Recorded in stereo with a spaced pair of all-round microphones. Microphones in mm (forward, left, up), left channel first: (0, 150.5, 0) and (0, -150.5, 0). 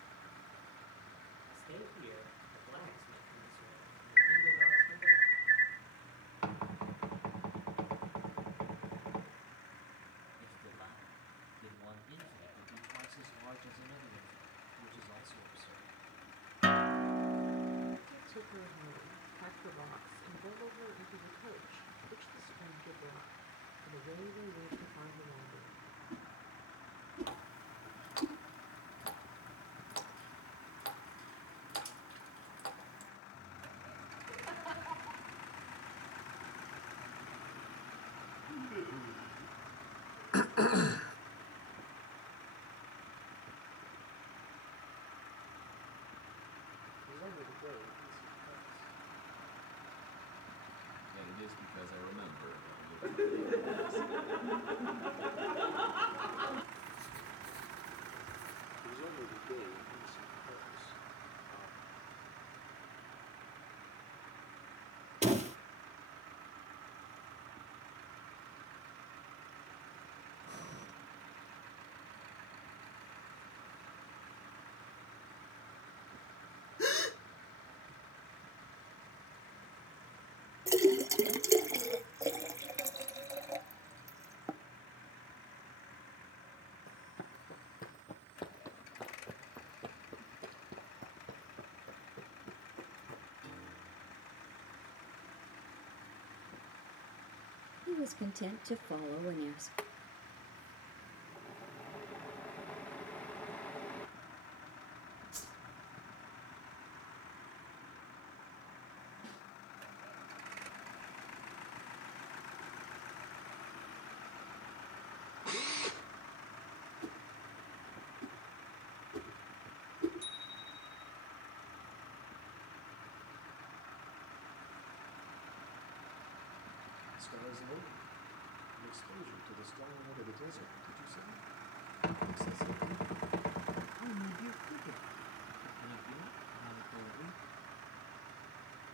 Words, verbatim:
Stay here, the blacksmith in this way, and the dingo dogs can visit. If the latter, then one infant would be twice as large as another infant, which is also absurd. They took her home, packed the box, and bundled her into the coach, which the stranger brought, and away they went to find the wanderer. And it is because I remember. It was only the day of innocent purpose. He was content to follow and ask. Sky's low. An exposure to the strong light of the desert, did you say? Excessive. Oh, my dear cricket. Can I feel it? How it will weep?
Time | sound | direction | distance
1.4 | a man speaking | 60° right (ahead or behind) | 7.5 m
4.2 | an alarm | 35° left (ahead or behind) | 3 m
6.4 | knocking | 80° right | 1.6 m
10.4 | a man speaking | 70° right (ahead or behind) | 7 m
16.6 | a guitar | 45° right (ahead or behind) | 3 m
18.1 | a woman speaking | 60° right (ahead or behind) | 3 m
24.7 | a whoosh | 60° right (ahead or behind) | 7.5 m
27.3 | a running tap | 45° right (ahead or behind) | 1.7 m
33.3 | laughter | centre (ahead or behind) | 5.5 m
40.3 | throat clearing | 50° left (ahead or behind) | 0.8 m
47.1 | a man speaking | 70° right (ahead or behind) | 5.5 m
51.1 | a man speaking | 75° right (ahead or behind) | 6 m
53.0 | laughter | 5° right (ahead or behind) | 2.0 m
56.7 | writing | 50° right (ahead or behind) | 7.5 m
58.8 | a man speaking | 20° left (ahead or behind) | 3.5 m
65.2 | a door slam | 20° right (ahead or behind) | 1.5 m
70.5 | breathing | 35° right (ahead or behind) | 1.5 m
76.8 | a gasp | 45° left (ahead or behind) | 0.6 m
80.7 | a splash | 10° right (ahead or behind) | 0.7 m
86.9 | running footsteps | 45° left (ahead or behind) | 2.5 m
93.4 | a piano | 75° right (ahead or behind) | 2 m
97.9 | a woman speaking | 40° right (ahead or behind) | 1.5 m
99.8 | boiling | 5° left (ahead or behind) | 0.8 m
105.3 | a whoosh | 80° right | 5 m
109.2 | a snare drum | 25° right (ahead or behind) | 8 m
115.5 | a drill | 75° right (ahead or behind) | 5 m
117.0 | a whoosh | 80° right | 2.5 m
120.2 | a bicycle bell | 65° right (ahead or behind) | 6.5 m
127.2 | a man speaking | 65° right (ahead or behind) | 5 m
132.0 | knocking | 35° left (ahead or behind) | 1.6 m
134.0 | a man speaking | 65° left (ahead or behind) | 1.2 m